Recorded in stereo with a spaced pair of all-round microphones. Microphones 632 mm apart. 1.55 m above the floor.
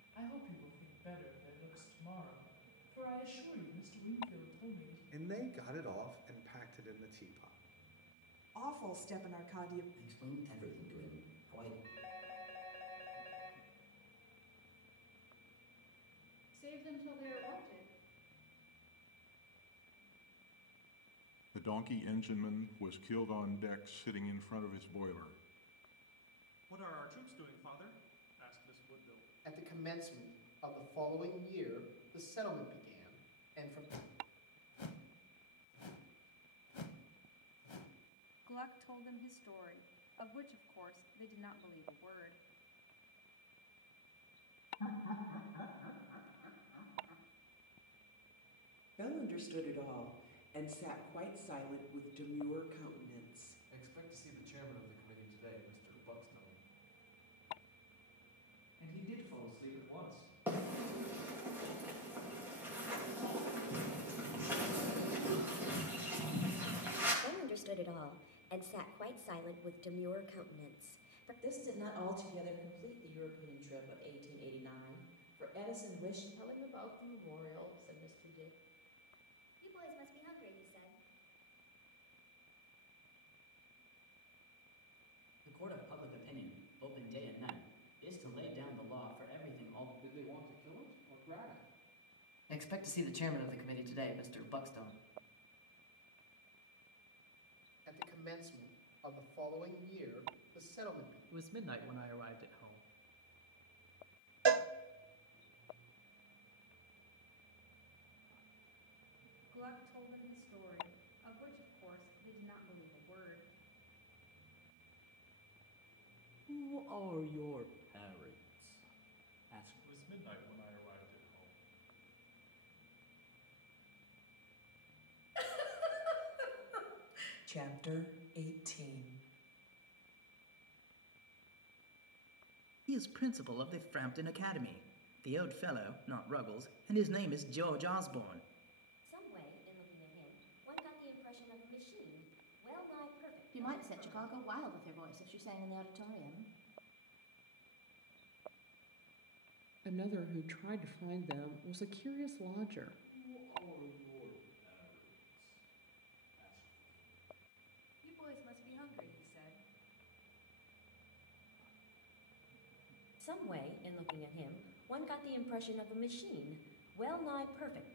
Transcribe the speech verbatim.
I hope you will think better of their looks tomorrow, for I assure you Mister Wingfield told me to... And they got it off and packed it in the teapot. Awful, Stepan Arkadyevich. I explained everything to him. Quite. Save them till they are wanted. The donkey engineman was killed on deck sitting in front of his boiler. What are our troops doing, Father? Asked Miss Woodville. At the commencement of the following year, the settlement began, and from... Gluck told them his story, of which, of course, they did not believe a word. Belle understood it all, and sat quite silent with demure countenance. I expect to see the chairman of the committee today, Mister Buckstone. And he did fall asleep at once. Belle understood it all, and sat quite silent with demure countenance. This did not altogether complete the European trip of eighteen eighty-nine, for Edison wished... Tell him about the memorial, said Mister Dick. You boys must be hungry, he said. The court of public opinion, open day and night, is to lay down the law for everything all... Did they want to kill it or grab it? I expect to see the chairman of the committee today, Mister Buckstone. At the commencement of the following year, the settlement... It was midnight when I arrived at home. Gluck told them his story, of which, of course, they did not believe a word. Who are your parents? Asked. It was midnight when I arrived at home. Chapter eighteen. He is principal of the Frampton Academy. The old fellow, not Ruggles, and his name is George Osborne. Some way, in looking at him, one got the impression of a machine, well nigh perfect. You might set Chicago wild with her voice if she sang in the auditorium. Another who tried to find them was a curious lodger. Who are your parents? Asked. You boys must be hungry, he said. Some way, in looking at him, one got the impression of a machine, well nigh perfect.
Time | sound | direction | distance
0.1 | a woman speaking | 70° left (ahead or behind) | 2.5 m
5.1 | a man speaking | 15° right (ahead or behind) | 1.1 m
8.6 | a woman speaking | 35° right (ahead or behind) | 1.9 m
10.0 | a man speaking | 30° left (ahead or behind) | 4.5 m
11.8 | a phone ringing | 55° right (ahead or behind) | 3.5 m
16.5 | a woman speaking | 15° left (ahead or behind) | 4.5 m
21.5 | a man speaking | 40° left (ahead or behind) | 0.5 m
26.7 | a man speaking | 25° left (ahead or behind) | 1.8 m
29.4 | a man speaking | 60° left (ahead or behind) | 2.5 m
33.9 | a whoosh | 50° left (ahead or behind) | 0.7 m
38.5 | a woman speaking | 40° left (ahead or behind) | 0.7 m
44.8 | laughter | 60° left (ahead or behind) | 1.3 m
49.0 | a woman speaking | 15° left (ahead or behind) | 2.5 m
53.7 | a man speaking | 40° right (ahead or behind) | 4 m
58.8 | a man speaking | 35° left (ahead or behind) | 2.5 m
60.5 | a bird | 5° right (ahead or behind) | 3 m
67.2 | a woman speaking | 60° left (ahead or behind) | 1.0 m
71.4 | a woman speaking | 15° right (ahead or behind) | 5.5 m
76.4 | a woman speaking | 60° left (ahead or behind) | 1.3 m
79.6 | a woman speaking | 60° right (ahead or behind) | 2.5 m
85.5 | a man speaking | 45° right (ahead or behind) | 4.5 m
90.0 | a man speaking | 10° right (ahead or behind) | 3 m
92.5 | a man speaking | 90° left | 1.6 m
97.9 | a man speaking | 60° right (ahead or behind) | 2 m
101.3 | a man speaking | 25° right (ahead or behind) | 0.7 m
104.5 | a cowbell | 45° right (ahead or behind) | 0.6 m
109.5 | a woman speaking | 40° right (ahead or behind) | 2.5 m
116.5 | a man speaking | 5° right (ahead or behind) | 0.8 m
119.8 | a man speaking | 75° left (ahead or behind) | 2.5 m
125.3 | a giggle | 45° left (ahead or behind) | 2.5 m
127.5 | a woman speaking | 75° left (ahead or behind) | 2 m
132.9 | a man speaking | 25° right (ahead or behind) | 0.7 m
139.1 | a woman speaking | 50° left (ahead or behind) | 3 m
143.5 | a woman speaking | 30° right (ahead or behind) | 1.0 m
149.8 | a woman speaking | 15° right (ahead or behind) | 0.7 m
153.0 | a man speaking | 20° left (ahead or behind) | 3.5 m
158.0 | a woman speaking | 40° left (ahead or behind) | 2 m
163.2 | a woman speaking | 50° left (ahead or behind) | 1.2 m